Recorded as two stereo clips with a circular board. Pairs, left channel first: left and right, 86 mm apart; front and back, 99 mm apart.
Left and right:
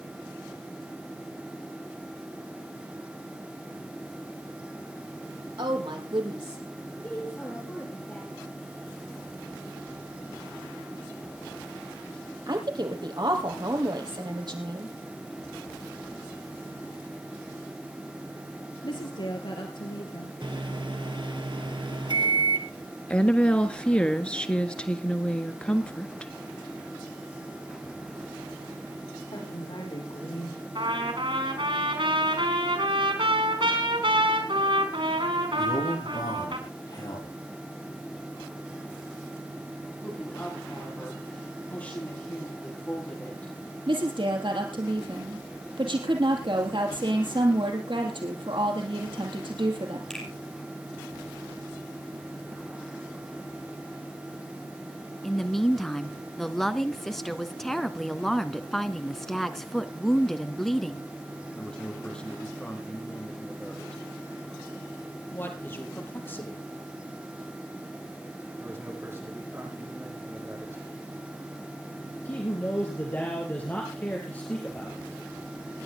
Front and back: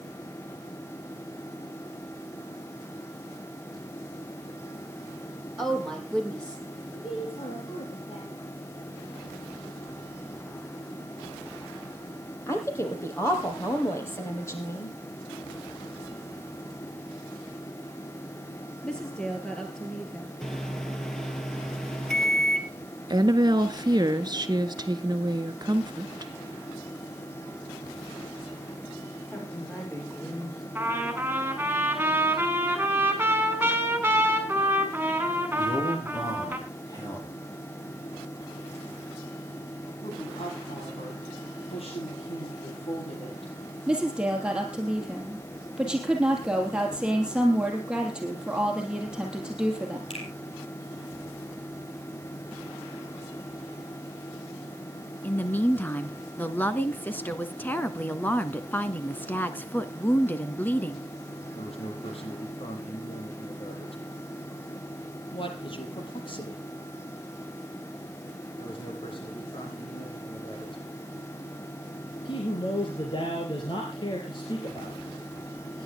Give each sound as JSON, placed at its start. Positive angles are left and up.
{"t": 5.6, "sound": "a woman speaking", "azimuth_deg": -85, "distance_m": 4.5}
{"t": 6.9, "sound": "a woman speaking", "azimuth_deg": 20, "distance_m": 4.5}
{"t": 12.5, "sound": "a woman speaking", "azimuth_deg": -60, "distance_m": 4.5}
{"t": 18.8, "sound": "a woman speaking", "azimuth_deg": 80, "distance_m": 2.5}
{"t": 20.4, "sound": "a microwave", "azimuth_deg": -85, "distance_m": 1.9}
{"t": 23.1, "sound": "a woman speaking", "azimuth_deg": 165, "distance_m": 1.4}
{"t": 29.3, "sound": "a woman speaking", "azimuth_deg": 70, "distance_m": 9.5}
{"t": 30.8, "sound": "a trumpet", "azimuth_deg": -110, "distance_m": 5.0}
{"t": 35.6, "sound": "a man speaking", "azimuth_deg": 55, "distance_m": 5.5}
{"t": 40.0, "sound": "a woman speaking", "azimuth_deg": 15, "distance_m": 8.5}
{"t": 43.9, "sound": "a woman speaking", "azimuth_deg": -100, "distance_m": 3.0}
{"t": 50.1, "sound": "a finger snap", "azimuth_deg": 5, "distance_m": 4.5}
{"t": 55.2, "sound": "a woman speaking", "azimuth_deg": 10, "distance_m": 1.0}
{"t": 61.5, "sound": "a man speaking", "azimuth_deg": 10, "distance_m": 5.0}
{"t": 65.3, "sound": "a man speaking", "azimuth_deg": 25, "distance_m": 4.0}
{"t": 68.6, "sound": "a man speaking", "azimuth_deg": -30, "distance_m": 6.5}
{"t": 72.2, "sound": "a man speaking", "azimuth_deg": 20, "distance_m": 3.0}